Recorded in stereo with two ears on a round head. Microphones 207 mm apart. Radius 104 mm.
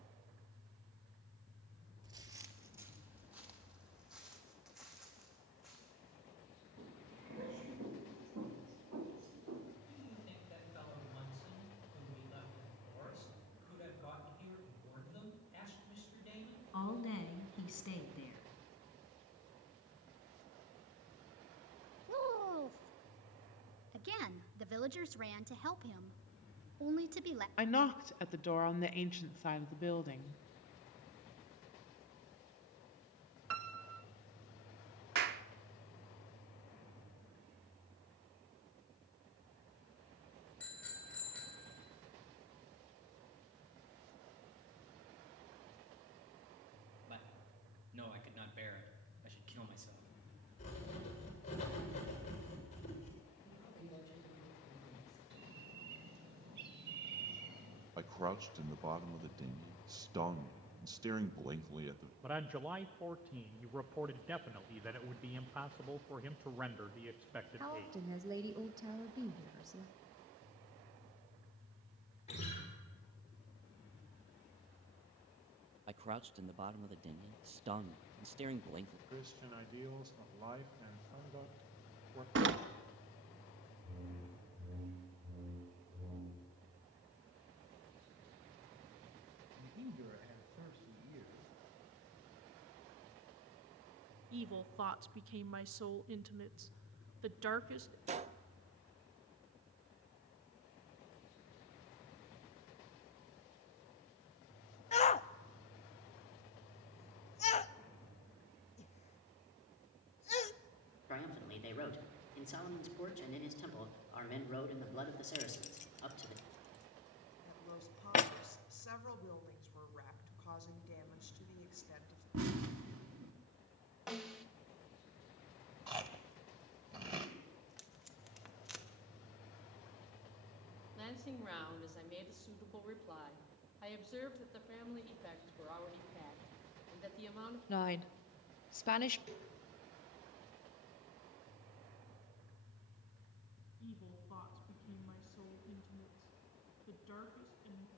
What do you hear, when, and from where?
2.0 s footsteps: 20° right (ahead or behind), 1.5 m; by 6.1 s centre (ahead or behind), 6.5 m
6.8 s footsteps: 50° right (ahead or behind), 5.5 m; by 9.8 s 65° right (ahead or behind), 3.5 m
9.9 s a man speaking: 30° left (ahead or behind), 10 m
16.7 s a woman speaking: 60° left (ahead or behind), 2.5 m
22.1 s a woman speaking: 55° right (ahead or behind), 0.6 m
27.6 s a woman speaking: 35° left (ahead or behind), 0.8 m
33.5 s a piano: 70° right (ahead or behind), 0.9 m
35.1 s a clap: 45° right (ahead or behind), 0.7 m
40.6 s a bicycle bell: 5° left (ahead or behind), 6 m
47.1 s a man speaking: 40° right (ahead or behind), 3.5 m
50.6 s writing: 35° left (ahead or behind), 7 m
53.4 s a woman speaking: 15° left (ahead or behind), 8 m
55.3 s a bird: 55° right (ahead or behind), 6.5 m
58.0 s a man speaking: 20° right (ahead or behind), 1.0 m
62.2 s a man speaking: 5° right (ahead or behind), 0.8 m
67.6 s a woman speaking: 15° right (ahead or behind), 1.4 m
72.3 s a guitar: 30° left (ahead or behind), 5 m
75.9 s a man speaking: 30° right (ahead or behind), 0.5 m
79.1 s a man speaking: 20° right (ahead or behind), 1.9 m
82.3 s a door slam: 55° right (ahead or behind), 1.3 m
83.8 s a whoosh: centre (ahead or behind), 6.5 m
89.6 s a man speaking: 50° right (ahead or behind), 1.6 m
94.3 s a woman speaking: 65° right (ahead or behind), 0.8 m
98.1 s a gunshot: 30° right (ahead or behind), 0.6 m
104.9 s a shout: 30° left (ahead or behind), 0.5 m
111.1 s a man speaking: 35° left (ahead or behind), 3.5 m
115.3 s keys jangling: 35° left (ahead or behind), 0.8 m
117.5 s a woman speaking: 55° left (ahead or behind), 1.9 m
122.3 s an explosion: 70° right (ahead or behind), 2 m
124.1 s a snare drum: centre (ahead or behind), 1.5 m
125.9 s chewing: 25° right (ahead or behind), 1.4 m
127.6 s tape being pulled: centre (ahead or behind), 1.5 m
131.0 s a woman speaking: centre (ahead or behind), 3 m
137.7 s a woman speaking: 40° left (ahead or behind), 0.6 m
139.3 s a snare drum: 35° right (ahead or behind), 7.5 m
143.8 s a woman speaking: 65° left (ahead or behind), 2 m